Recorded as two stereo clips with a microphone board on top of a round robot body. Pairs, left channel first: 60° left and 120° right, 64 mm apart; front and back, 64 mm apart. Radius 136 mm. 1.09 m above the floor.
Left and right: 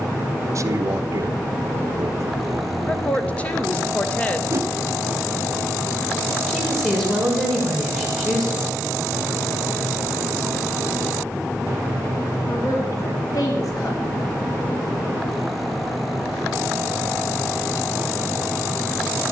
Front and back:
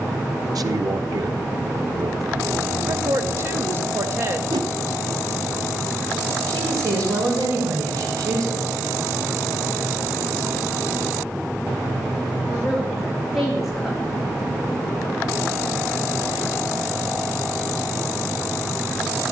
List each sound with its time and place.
0.6 s a man speaking: 160° right, 1.4 m
2.9 s a woman speaking: 130° left, 1.4 m
4.5 s a whoosh: 170° right, 0.8 m
6.5 s a woman speaking: 145° left, 5.5 m
12.5 s a woman speaking: 95° left, 3.5 m